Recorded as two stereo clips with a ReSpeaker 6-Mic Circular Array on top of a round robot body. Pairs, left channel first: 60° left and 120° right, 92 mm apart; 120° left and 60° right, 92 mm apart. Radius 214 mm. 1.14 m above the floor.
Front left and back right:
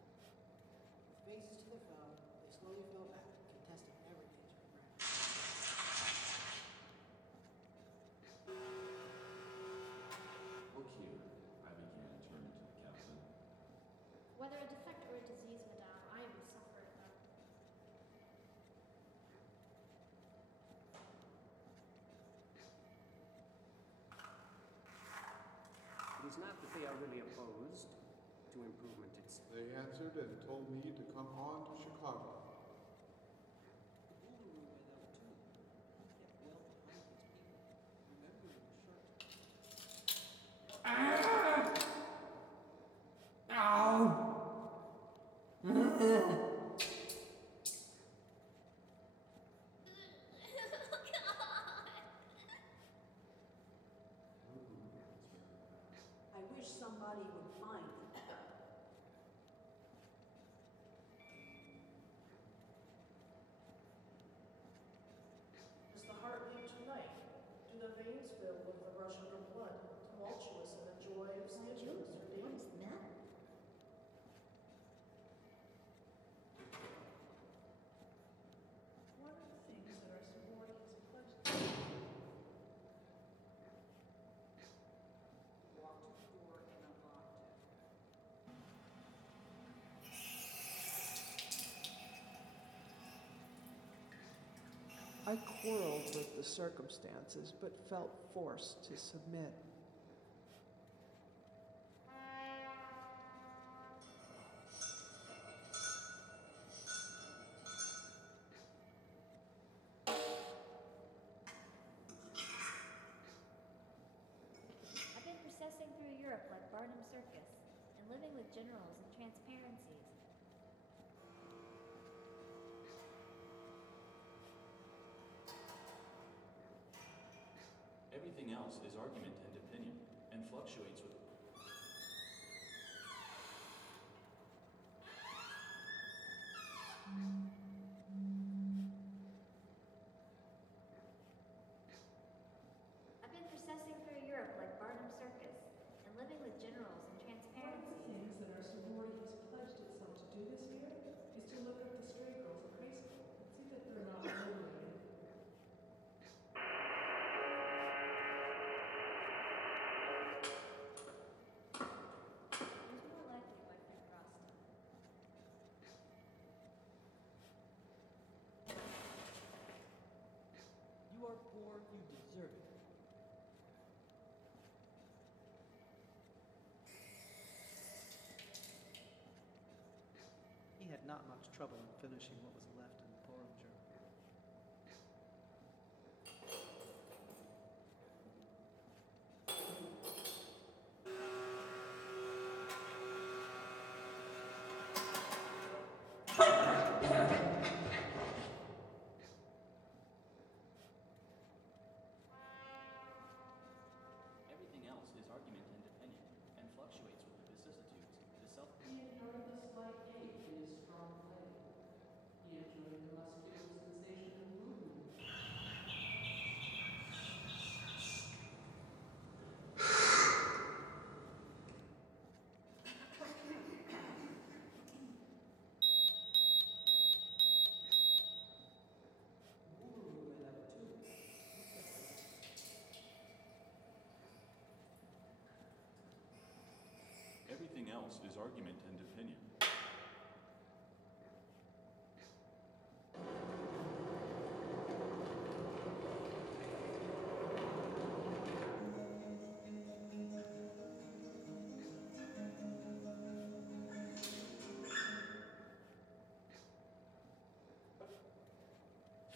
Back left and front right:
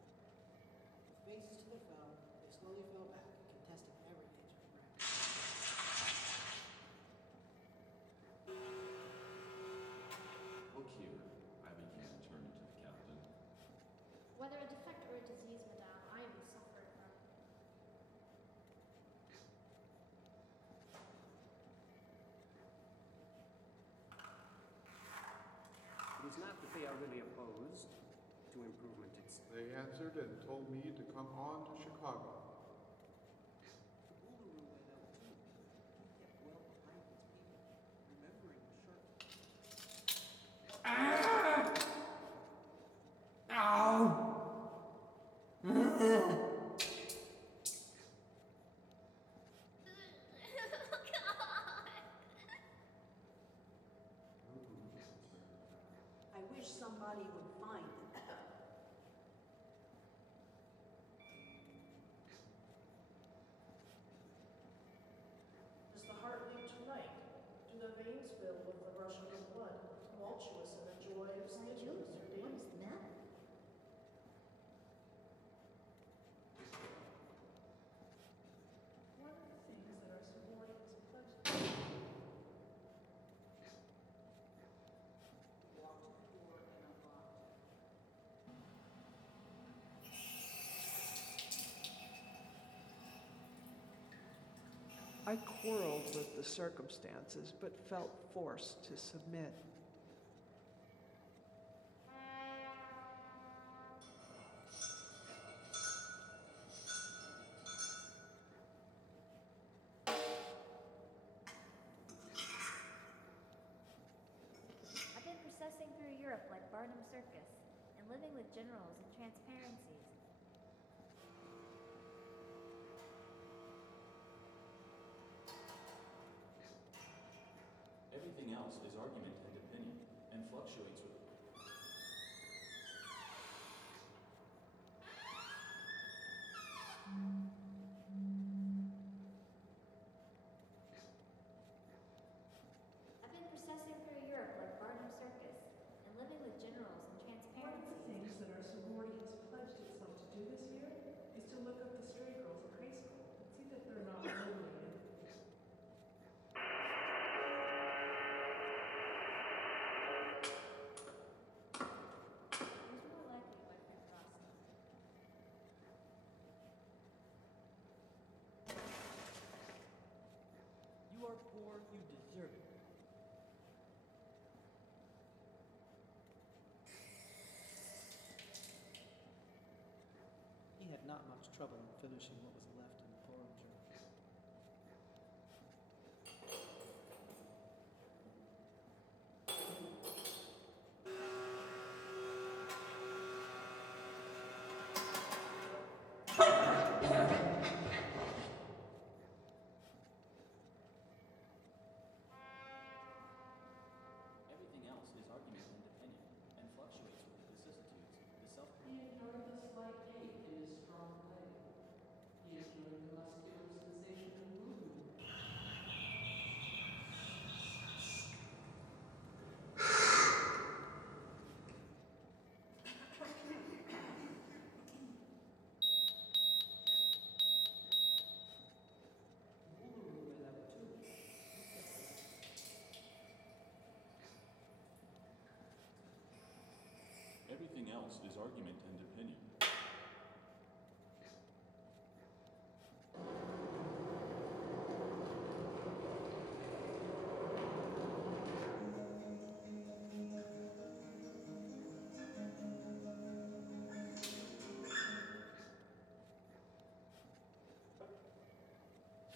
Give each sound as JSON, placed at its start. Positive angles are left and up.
{"t": 1.1, "sound": "a man speaking", "azimuth_deg": -85, "distance_m": 1.3}
{"t": 5.0, "sound": "crumpling", "azimuth_deg": -175, "distance_m": 1.9}
{"t": 8.5, "sound": "a blender", "azimuth_deg": 105, "distance_m": 0.5}
{"t": 10.7, "sound": "a man speaking", "azimuth_deg": -150, "distance_m": 1.4}
{"t": 14.4, "sound": "a woman speaking", "azimuth_deg": -95, "distance_m": 0.8}
{"t": 20.9, "sound": "a gunshot", "azimuth_deg": -115, "distance_m": 0.6}
{"t": 24.1, "sound": "a zipper", "azimuth_deg": -65, "distance_m": 0.6}
{"t": 26.2, "sound": "a man speaking", "azimuth_deg": -175, "distance_m": 0.9}
{"t": 29.5, "sound": "a man speaking", "azimuth_deg": -135, "distance_m": 1.2}
{"t": 34.1, "sound": "a woman speaking", "azimuth_deg": -120, "distance_m": 1.1}
{"t": 39.2, "sound": "keys jangling", "azimuth_deg": 40, "distance_m": 0.5}
{"t": 40.8, "sound": "a shout", "azimuth_deg": -150, "distance_m": 0.5}
{"t": 46.8, "sound": "a splash", "azimuth_deg": 20, "distance_m": 1.0}
{"t": 49.9, "sound": "crying", "azimuth_deg": 45, "distance_m": 0.9}
{"t": 54.4, "sound": "a man speaking", "azimuth_deg": -120, "distance_m": 4.0}
{"t": 56.3, "sound": "a woman speaking", "azimuth_deg": 20, "distance_m": 2.0}
{"t": 58.1, "sound": "a cough", "azimuth_deg": 60, "distance_m": 2.5}
{"t": 61.2, "sound": "a microwave", "azimuth_deg": -10, "distance_m": 1.2}
{"t": 65.9, "sound": "a woman speaking", "azimuth_deg": -85, "distance_m": 3.0}
{"t": 71.5, "sound": "a woman speaking", "azimuth_deg": -105, "distance_m": 1.3}
{"t": 76.5, "sound": "a rattle", "azimuth_deg": 55, "distance_m": 1.1}
{"t": 79.2, "sound": "a woman speaking", "azimuth_deg": 75, "distance_m": 3.0}
{"t": 81.5, "sound": "an explosion", "azimuth_deg": 15, "distance_m": 1.1}
{"t": 85.6, "sound": "a woman speaking", "azimuth_deg": 150, "distance_m": 1.3}
{"t": 88.5, "sound": "a running tap", "azimuth_deg": 155, "distance_m": 0.6}
{"t": 95.3, "sound": "a woman speaking", "azimuth_deg": -160, "distance_m": 0.5}
{"t": 102.1, "sound": "a trumpet", "azimuth_deg": 115, "distance_m": 0.6}
{"t": 104.0, "sound": "cutlery clinking", "azimuth_deg": -70, "distance_m": 5.0}
{"t": 110.1, "sound": "a snare drum", "azimuth_deg": -140, "distance_m": 0.8}
{"t": 111.5, "sound": "cutlery clinking", "azimuth_deg": -145, "distance_m": 0.6}
{"t": 115.2, "sound": "a woman speaking", "azimuth_deg": -130, "distance_m": 0.6}
{"t": 121.2, "sound": "a blender", "azimuth_deg": -85, "distance_m": 3.5}
{"t": 128.1, "sound": "a man speaking", "azimuth_deg": -25, "distance_m": 1.8}
{"t": 131.3, "sound": "a squeak", "azimuth_deg": 50, "distance_m": 1.8}
{"t": 137.1, "sound": "a phone buzzing", "azimuth_deg": -170, "distance_m": 3.0}
{"t": 143.2, "sound": "a woman speaking", "azimuth_deg": 140, "distance_m": 2.0}
{"t": 147.6, "sound": "a woman speaking", "azimuth_deg": -120, "distance_m": 4.5}
{"t": 154.0, "sound": "a sneeze", "azimuth_deg": -175, "distance_m": 1.1}
{"t": 156.6, "sound": "a buzzer", "azimuth_deg": -160, "distance_m": 1.1}
{"t": 160.4, "sound": "chopping", "azimuth_deg": 30, "distance_m": 1.8}
{"t": 162.8, "sound": "a woman speaking", "azimuth_deg": 95, "distance_m": 2.5}
{"t": 168.7, "sound": "an explosion", "azimuth_deg": 40, "distance_m": 0.8}
{"t": 171.1, "sound": "a man speaking", "azimuth_deg": 10, "distance_m": 0.7}
{"t": 176.9, "sound": "a running tap", "azimuth_deg": 0, "distance_m": 0.9}
{"t": 180.8, "sound": "a man speaking", "azimuth_deg": 140, "distance_m": 0.7}
{"t": 186.2, "sound": "breaking glass", "azimuth_deg": -85, "distance_m": 1.6}
{"t": 191.1, "sound": "a blender", "azimuth_deg": -5, "distance_m": 0.6}
{"t": 196.4, "sound": "a dog barking", "azimuth_deg": -5, "distance_m": 1.0}
{"t": 202.3, "sound": "a trumpet", "azimuth_deg": 40, "distance_m": 1.4}
{"t": 204.5, "sound": "a man speaking", "azimuth_deg": 160, "distance_m": 1.2}
{"t": 208.8, "sound": "a woman speaking", "azimuth_deg": -90, "distance_m": 3.5}
{"t": 215.2, "sound": "a bird", "azimuth_deg": -25, "distance_m": 4.5}
{"t": 218.3, "sound": "breathing", "azimuth_deg": -110, "distance_m": 1.9}
{"t": 222.7, "sound": "throat clearing", "azimuth_deg": 180, "distance_m": 1.5}
{"t": 225.8, "sound": "an alarm", "azimuth_deg": -140, "distance_m": 1.1}
{"t": 229.6, "sound": "a woman speaking", "azimuth_deg": -170, "distance_m": 3.0}
{"t": 231.0, "sound": "a running tap", "azimuth_deg": 25, "distance_m": 4.5}
{"t": 237.5, "sound": "a man speaking", "azimuth_deg": -40, "distance_m": 0.8}
{"t": 239.6, "sound": "a clap", "azimuth_deg": -85, "distance_m": 0.5}
{"t": 243.1, "sound": "boiling", "azimuth_deg": -25, "distance_m": 3.0}
{"t": 248.8, "sound": "a guitar", "azimuth_deg": -5, "distance_m": 4.0}
{"t": 254.2, "sound": "a splash", "azimuth_deg": -150, "distance_m": 3.0}
{"t": 258.0, "sound": "crumpling", "azimuth_deg": -5, "distance_m": 1.2}